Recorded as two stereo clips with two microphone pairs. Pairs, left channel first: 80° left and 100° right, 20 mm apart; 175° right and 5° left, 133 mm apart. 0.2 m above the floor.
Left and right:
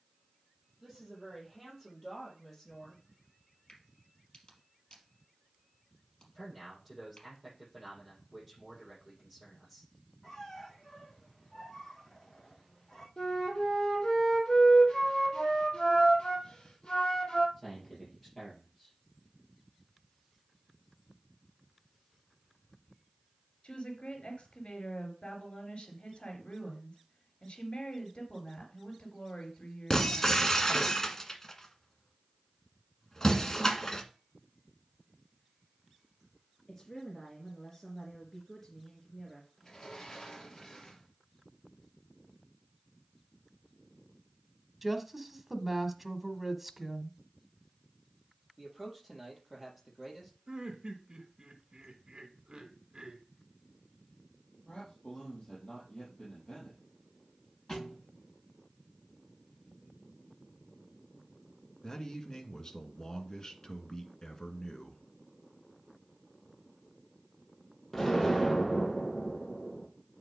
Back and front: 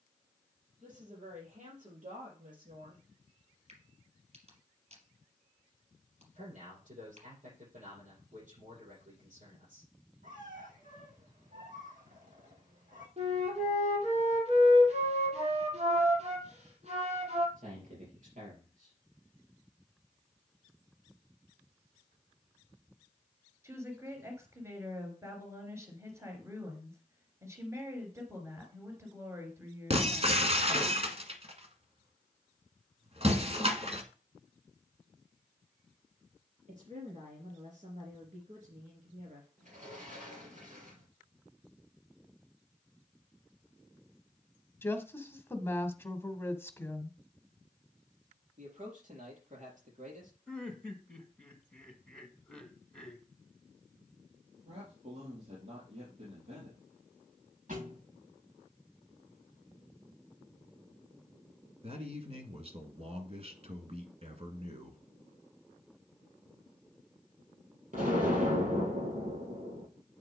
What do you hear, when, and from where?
0.8 s a woman speaking: 15° right, 5 m; by 3.0 s 5° left, 4.5 m
3.7 s a crack: 40° left, 4.5 m
6.3 s a man speaking: 5° right, 7 m
10.2 s a squeak: 10° left, 3.5 m
13.2 s a flute: 35° left, 4 m
17.6 s a man speaking: 15° left, 5 m
23.6 s a woman speaking: 75° left, 3 m
29.9 s breaking glass: 25° left, 1.4 m
36.7 s a woman speaking: 5° left, 2.5 m
39.6 s a sliding door: 20° left, 3.5 m
44.8 s a woman speaking: 160° right, 1.0 m
48.6 s a man speaking: 5° right, 4 m
50.5 s laughter: 95° right, 1.7 m
54.6 s a man speaking: 30° left, 4 m
57.7 s a thud: 20° left, 7.5 m
61.8 s a man speaking: 30° left, 1.7 m
67.9 s an explosion: 5° left, 4 m